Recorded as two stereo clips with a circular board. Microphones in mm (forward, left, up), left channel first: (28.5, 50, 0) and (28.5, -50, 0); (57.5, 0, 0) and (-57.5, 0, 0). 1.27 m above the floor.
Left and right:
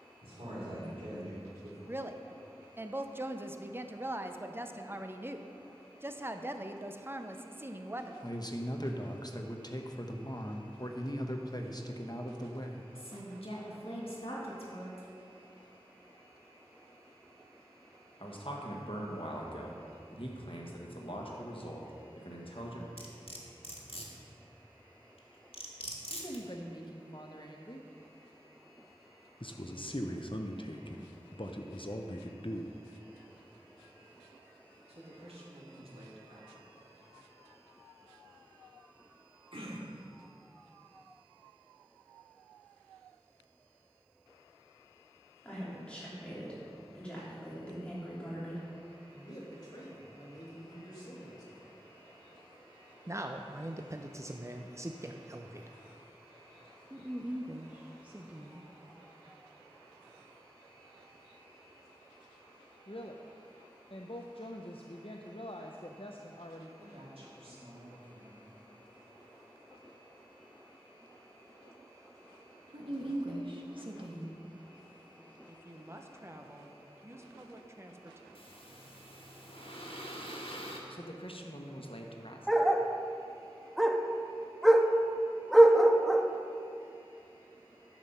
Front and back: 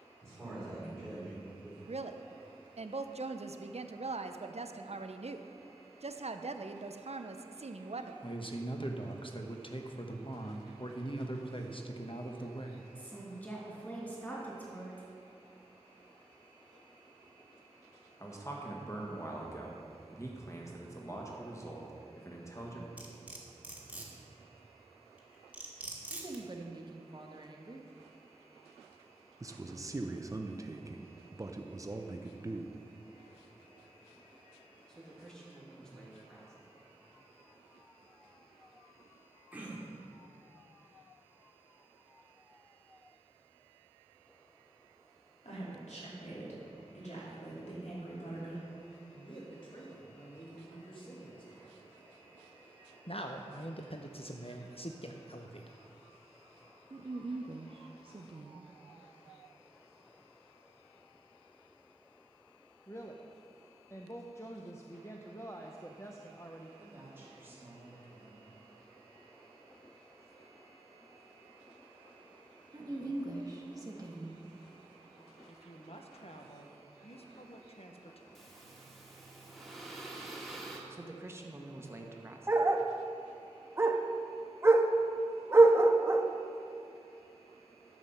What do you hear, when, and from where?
0.2 s a man speaking: 95° right, 3.5 m
1.9 s a woman speaking: 155° right, 0.5 m
8.2 s a man speaking: 40° left, 0.9 m
12.9 s a woman speaking: 75° left, 2.5 m
18.2 s a man speaking: 65° left, 1.6 m
23.0 s cutlery clinking: 100° left, 1.4 m
26.1 s a woman speaking: 130° left, 1.1 m
29.4 s a man speaking: 120° left, 0.6 m
34.9 s a man speaking: 85° right, 2.5 m
39.5 s throat clearing: 105° right, 1.6 m
45.4 s a woman speaking: 10° left, 3 m
49.1 s a man speaking: 40° left, 3 m
53.1 s a man speaking: 30° right, 0.5 m
56.9 s a woman speaking: 160° right, 0.6 m
62.9 s a woman speaking: 65° left, 0.6 m
66.8 s a woman speaking: 110° right, 3 m
72.7 s a woman speaking: 120° right, 1.2 m
75.5 s a woman speaking: 25° right, 0.9 m
78.3 s breathing: 90° left, 1.4 m
80.9 s a man speaking: 115° left, 1.0 m
82.5 s a dog barking: 175° left, 0.6 m